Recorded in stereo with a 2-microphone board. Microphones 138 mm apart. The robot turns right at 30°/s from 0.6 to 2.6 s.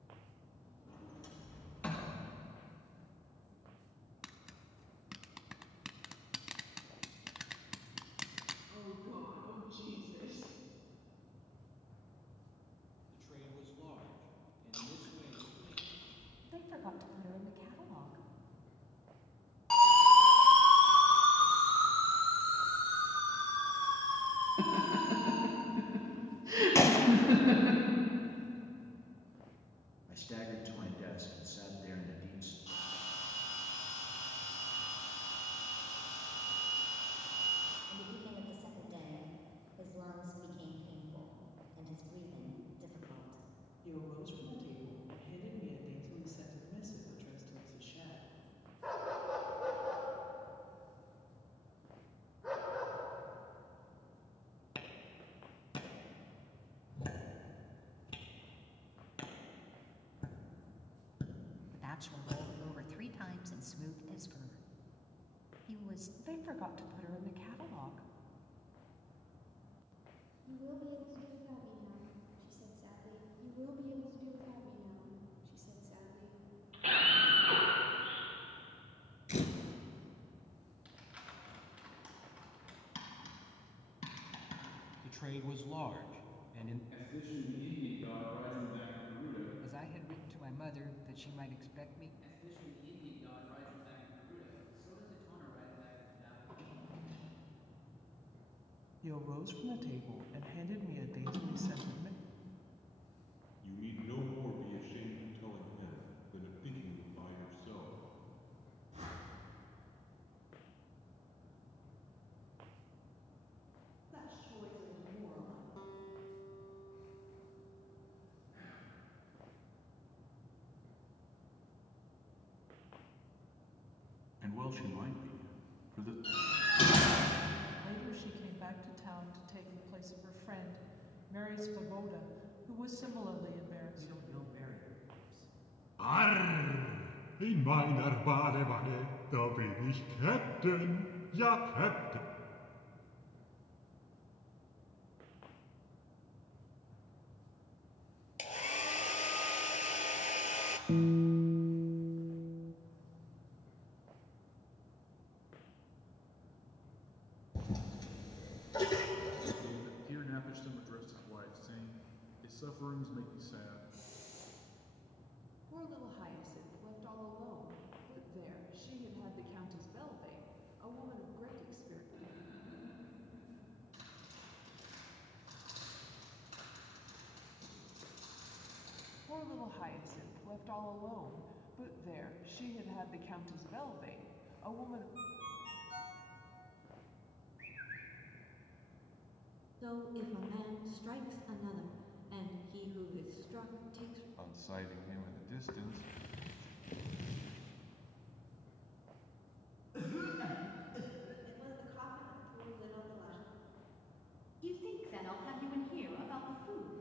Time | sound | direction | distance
0.9 | a sliding door | 40° left (ahead or behind) | 4.5 m
4.2 | tapping | 5° right (ahead or behind) | 0.7 m
8.7 | a woman speaking | 60° right (ahead or behind) | 3 m
13.1 | a man speaking | centre (ahead or behind) | 5 m
14.7 | chewing | 10° left (ahead or behind) | 2 m
16.4 | a woman speaking | 30° right (ahead or behind) | 1.7 m
19.7 | a siren | 5° left (ahead or behind) | 5 m
24.6 | laughter | 30° right (ahead or behind) | 3.5 m
26.8 | a gunshot | 20° left (ahead or behind) | 1.0 m
30.1 | a man speaking | 20° left (ahead or behind) | 3 m
32.7 | a bell | 65° left (ahead or behind) | 7 m
37.9 | a woman speaking | 40° right (ahead or behind) | 5.5 m
43.8 | a woman speaking | 60° left (ahead or behind) | 5.5 m
48.8 | a dog barking | centre (ahead or behind) | 7 m
54.8 | a clap | 40° left (ahead or behind) | 1.7 m
61.7 | a woman speaking | centre (ahead or behind) | 1.0 m
66.2 | a woman speaking | 10° right (ahead or behind) | 1.0 m
70.5 | a woman speaking | 40° right (ahead or behind) | 4.5 m
73.4 | a woman speaking | 50° right (ahead or behind) | 4 m
76.7 | a scream | 70° right (ahead or behind) | 6 m
79.3 | a camera shutter | 65° left (ahead or behind) | 1.1 m
80.8 | crumpling | 10° right (ahead or behind) | 3.5 m
83.0 | tapping | 65° left (ahead or behind) | 3 m
85.0 | a man speaking | 10° left (ahead or behind) | 1.1 m
86.9 | a man speaking | 65° left (ahead or behind) | 3.5 m
89.6 | a man speaking | centre (ahead or behind) | 1.0 m
92.2 | a man speaking | 5° left (ahead or behind) | 6.5 m
96.3 | a drawer | 10° right (ahead or behind) | 5 m
99.0 | a woman speaking | 25° right (ahead or behind) | 1.0 m
101.1 | a drawer | 45° right (ahead or behind) | 0.9 m
103.6 | a man speaking | 60° left (ahead or behind) | 2.5 m
108.9 | a whoosh | 65° right (ahead or behind) | 7 m
114.1 | a woman speaking | 15° right (ahead or behind) | 6 m
115.8 | a guitar | 35° left (ahead or behind) | 1.4 m
118.5 | whispering | 30° left (ahead or behind) | 3 m
124.4 | a man speaking | 20° right (ahead or behind) | 1.6 m
126.2 | a door slam | 50° left (ahead or behind) | 6.5 m
127.8 | a woman speaking | 25° right (ahead or behind) | 1.3 m
134.0 | a man speaking | 35° right (ahead or behind) | 2 m
136.0 | singing | 45° left (ahead or behind) | 0.8 m
148.4 | a hair dryer | 65° left (ahead or behind) | 0.7 m
150.9 | a guitar | 65° right (ahead or behind) | 1.0 m
157.6 | a toilet flushing | 30° left (ahead or behind) | 1.4 m
159.6 | a man speaking | 30° left (ahead or behind) | 1.9 m
163.9 | a hiss | 70° left (ahead or behind) | 4.5 m
165.7 | a woman speaking | 35° right (ahead or behind) | 2.5 m
172.1 | laughter | 45° left (ahead or behind) | 6.5 m
173.9 | tearing paper | 70° right (ahead or behind) | 5.5 m
179.3 | a woman speaking | 15° left (ahead or behind) | 1.0 m
185.2 | a ringtone | 55° right (ahead or behind) | 1.7 m
187.6 | a bird | 25° right (ahead or behind) | 1.5 m
189.8 | a woman speaking | 40° right (ahead or behind) | 2 m
194.4 | a man speaking | 20° left (ahead or behind) | 1.0 m
195.7 | footsteps | 70° left (ahead or behind) | 1.0 m
199.9 | a cough | 20° left (ahead or behind) | 2 m
201.4 | a woman speaking | 45° right (ahead or behind) | 6 m
204.6 | a woman speaking | 15° left (ahead or behind) | 5 m